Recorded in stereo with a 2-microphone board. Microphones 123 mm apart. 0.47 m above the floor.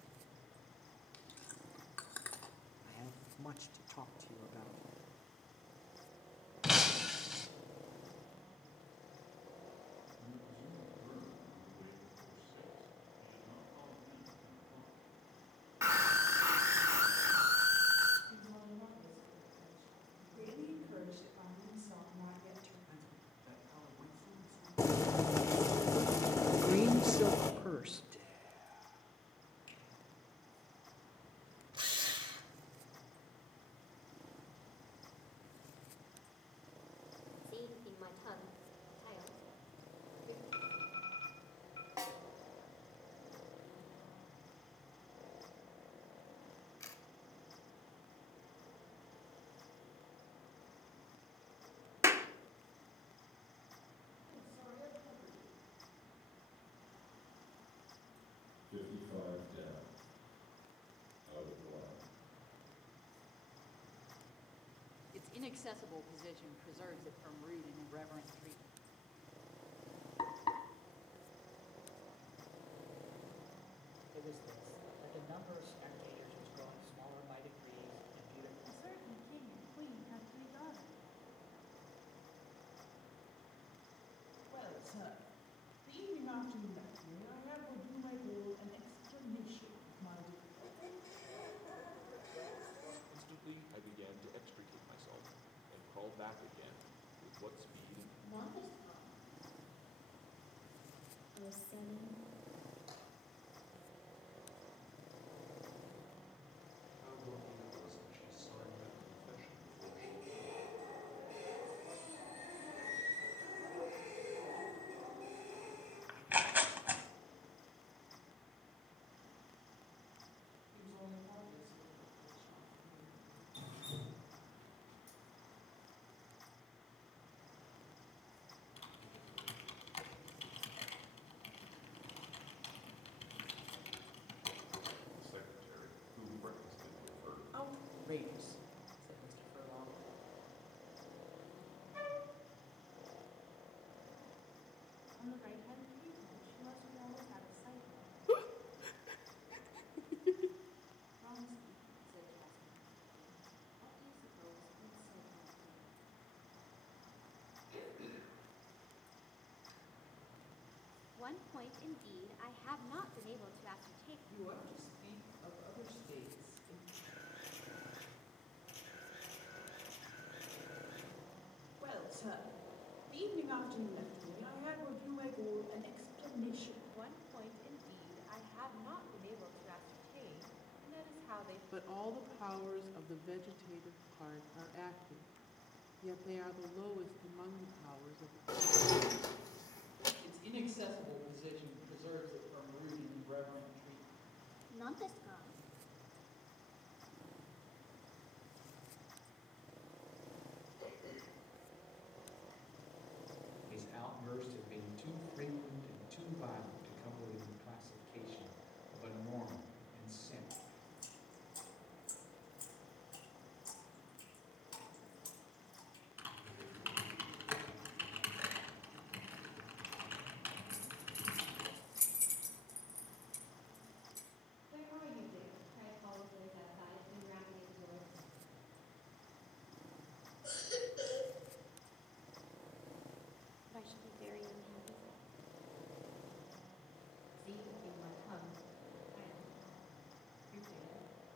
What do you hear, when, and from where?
1.1 s chewing: 15° left (ahead or behind), 1.0 m
2.9 s a man speaking: 25° left (ahead or behind), 0.7 m
6.6 s breaking glass: 5° right (ahead or behind), 1.2 m
10.2 s a man speaking: 40° right (ahead or behind), 9 m
15.8 s a scream: 25° right (ahead or behind), 1.7 m
18.3 s a woman speaking: 75° right (ahead or behind), 9 m
20.3 s a woman speaking: 75° right (ahead or behind), 4.5 m
22.9 s a man speaking: 30° right (ahead or behind), 3.5 m
24.8 s boiling: 25° left (ahead or behind), 0.9 m
26.5 s a woman speaking: 5° right (ahead or behind), 0.7 m
28.1 s whispering: 15° right (ahead or behind), 1.1 m
29.7 s a finger snap: 40° left (ahead or behind), 3 m
31.7 s a drill: 40° right (ahead or behind), 1.2 m
37.4 s a woman speaking: 40° left (ahead or behind), 1.7 m
40.5 s an alarm: 40° left (ahead or behind), 1.9 m
42.0 s a snare drum: 30° right (ahead or behind), 1.2 m
46.8 s a camera shutter: 25° left (ahead or behind), 1.0 m
52.0 s a clap: 25° right (ahead or behind), 0.5 m
54.3 s a man speaking: 30° right (ahead or behind), 8 m
58.7 s a man speaking: 70° right (ahead or behind), 8 m
65.1 s a woman speaking: 5° right (ahead or behind), 0.8 m
70.2 s frying: 45° left (ahead or behind), 1.3 m
74.1 s a man speaking: 55° right (ahead or behind), 2 m
78.6 s a woman speaking: 25° left (ahead or behind), 2.5 m
84.5 s a woman speaking: 60° left (ahead or behind), 5 m
90.4 s a squeak: 30° left (ahead or behind), 1.4 m
93.1 s a man speaking: 45° right (ahead or behind), 1.2 m
98.2 s a woman speaking: 75° left (ahead or behind), 3.5 m
101.3 s a woman speaking: 60° left (ahead or behind), 4.5 m
102.9 s tapping: 50° right (ahead or behind), 7 m
107.0 s a man speaking: 5° right (ahead or behind), 6.5 m
109.7 s a squeak: 85° right, 7 m
116.1 s tearing paper: 15° right (ahead or behind), 1.1 m
120.7 s a woman speaking: 55° right (ahead or behind), 5.5 m
123.5 s dripping: 75° right (ahead or behind), 2.5 m
128.8 s typing on a keyboard: 60° left (ahead or behind), 1.3 m
135.2 s a man speaking: 55° right (ahead or behind), 3.5 m
137.5 s a woman speaking: 35° right (ahead or behind), 2.0 m
141.9 s a flute: 15° right (ahead or behind), 2.5 m
145.2 s a woman speaking: 15° right (ahead or behind), 3.5 m
148.3 s a giggle: 45° left (ahead or behind), 0.6 m
151.2 s a woman speaking: 40° right (ahead or behind), 3.5 m
157.7 s throat clearing: 75° right (ahead or behind), 3.5 m
161.2 s a woman speaking: 10° left (ahead or behind), 0.9 m
164.3 s a woman speaking: 50° left (ahead or behind), 4.5 m
166.9 s a camera shutter: 55° left (ahead or behind), 3 m
171.8 s a woman speaking: 50° right (ahead or behind), 2 m
176.9 s a woman speaking: 20° right (ahead or behind), 1.7 m
181.7 s a woman speaking: 5° right (ahead or behind), 0.9 m
188.5 s dishes clattering: 30° left (ahead or behind), 0.7 m
190.2 s a woman speaking: 65° right (ahead or behind), 4.5 m
194.7 s a woman speaking: centre (ahead or behind), 0.8 m
200.8 s throat clearing: 35° left (ahead or behind), 7 m
203.7 s a man speaking: 5° left (ahead or behind), 7 m
210.5 s dripping: 40° left (ahead or behind), 3.5 m
216.2 s typing on a keyboard: 20° right (ahead or behind), 1.6 m
220.7 s keys jangling: 30° right (ahead or behind), 2.5 m
224.7 s a woman speaking: 75° right (ahead or behind), 3 m
230.4 s a baby crying: 35° left (ahead or behind), 4 m
233.7 s a woman speaking: 10° right (ahead or behind), 1.0 m
237.4 s a woman speaking: 5° left (ahead or behind), 9.5 m